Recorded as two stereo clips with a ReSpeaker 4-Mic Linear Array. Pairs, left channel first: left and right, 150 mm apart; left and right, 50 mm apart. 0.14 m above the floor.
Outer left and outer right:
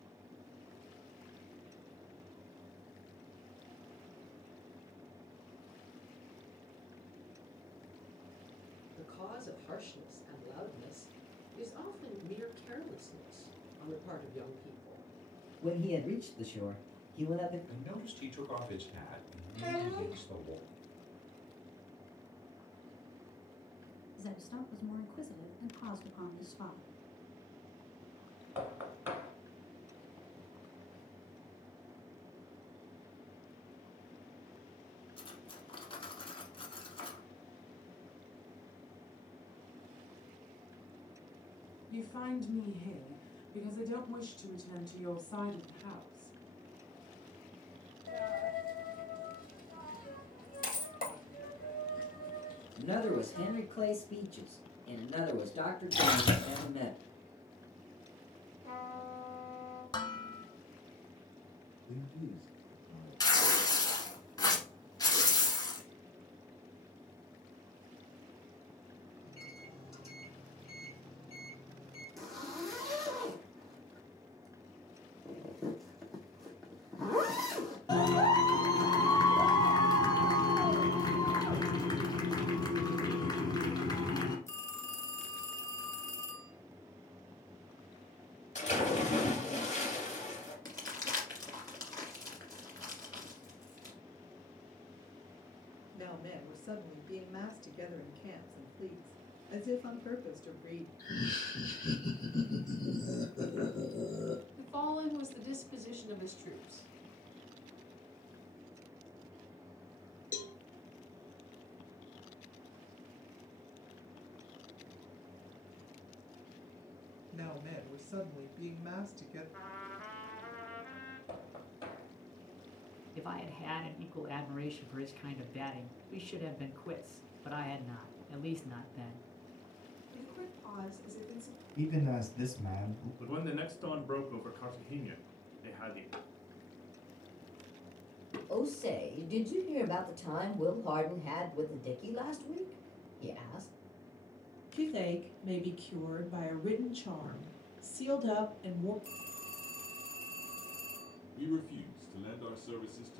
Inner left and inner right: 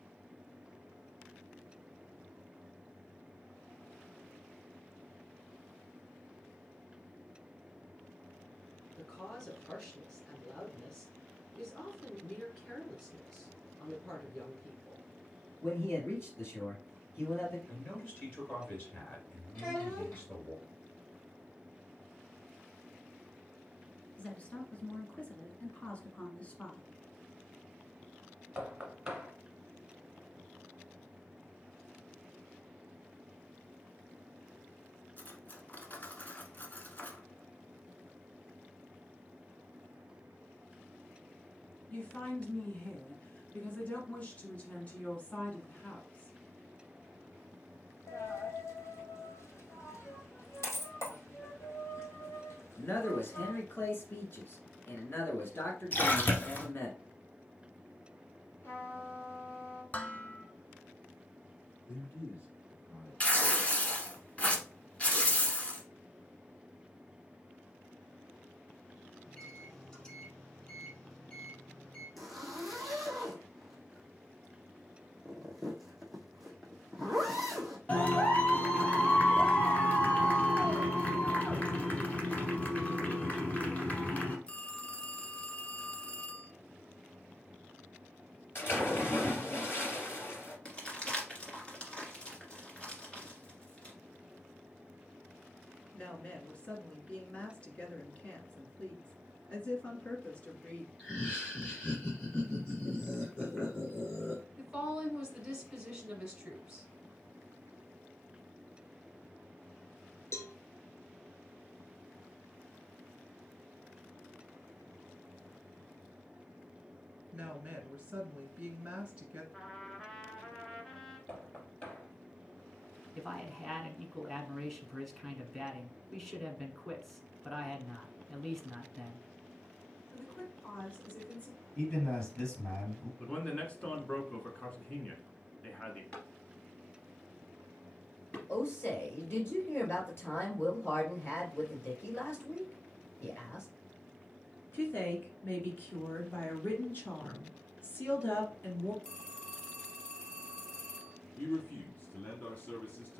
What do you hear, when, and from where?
9.0 s a woman speaking: 15° left (ahead or behind), 2.5 m
15.6 s a man speaking: 45° left (ahead or behind), 3 m
17.7 s a man speaking: 35° left (ahead or behind), 2.5 m
19.6 s a child speaking: 35° left (ahead or behind), 2.5 m
24.2 s a woman speaking: 30° left (ahead or behind), 1.3 m
28.6 s knocking: 15° right (ahead or behind), 1.3 m
35.2 s cutlery clinking: 35° left (ahead or behind), 0.9 m
41.9 s a woman speaking: 30° left (ahead or behind), 1.2 m
48.1 s a dropped coin: 75° left (ahead or behind), 1.7 m
52.8 s a man speaking: 45° left (ahead or behind), 1.5 m
55.9 s a splash: 35° left (ahead or behind), 1.1 m
58.6 s a trumpet: 50° left (ahead or behind), 3 m
59.9 s dishes clattering: 30° left (ahead or behind), 0.8 m
61.9 s a man speaking: 40° left (ahead or behind), 2.5 m
63.2 s tearing paper: 25° left (ahead or behind), 1.2 m
69.2 s a microwave: 20° left (ahead or behind), 2.5 m
72.2 s a zipper: centre (ahead or behind), 1.1 m
77.9 s a clap: 30° left (ahead or behind), 1.2 m
84.5 s a phone ringing: 20° left (ahead or behind), 1.0 m
88.5 s a splash: 50° left (ahead or behind), 3 m
90.7 s crumpling: 25° left (ahead or behind), 1.7 m
95.9 s a woman speaking: 25° left (ahead or behind), 1.5 m
101.0 s laughter: 25° left (ahead or behind), 2 m
104.6 s a woman speaking: 15° right (ahead or behind), 1.3 m
110.3 s a cowbell: 65° left (ahead or behind), 0.5 m
117.3 s a woman speaking: 20° right (ahead or behind), 1.5 m
119.5 s a trumpet: 10° left (ahead or behind), 1.1 m
121.3 s knocking: 25° left (ahead or behind), 2 m
123.2 s a man speaking: 5° left (ahead or behind), 1.1 m
130.1 s a woman speaking: 30° left (ahead or behind), 1.3 m
131.8 s a man speaking: 15° left (ahead or behind), 2.5 m
133.2 s a man speaking: 25° left (ahead or behind), 1.3 m
136.1 s a clap: 25° left (ahead or behind), 2.5 m
138.5 s a woman speaking: 45° left (ahead or behind), 3 m
144.7 s a woman speaking: 45° left (ahead or behind), 1.8 m
149.0 s a phone ringing: 15° left (ahead or behind), 2 m
151.4 s a man speaking: 35° left (ahead or behind), 1.2 m